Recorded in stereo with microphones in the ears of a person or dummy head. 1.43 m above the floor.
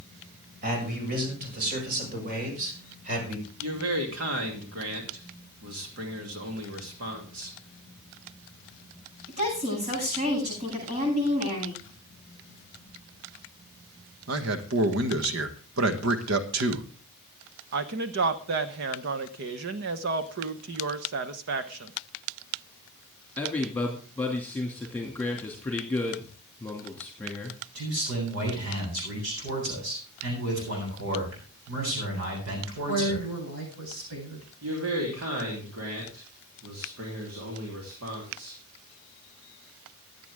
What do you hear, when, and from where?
0.6 s a man speaking: 50° right (ahead or behind), 7.5 m; by 3.5 s 45° right (ahead or behind), 5.5 m
3.6 s a man speaking: 75° right (ahead or behind), 3 m
9.3 s a woman speaking: 50° right (ahead or behind), 9.5 m
14.3 s a man speaking: 75° right (ahead or behind), 1.5 m
17.7 s a woman speaking: 65° right (ahead or behind), 1.1 m
23.4 s a man speaking: 10° left (ahead or behind), 2.5 m
27.8 s a man speaking: 75° right (ahead or behind), 9 m
32.9 s a woman speaking: 70° right (ahead or behind), 8.5 m
34.6 s a man speaking: 80° right, 3.5 m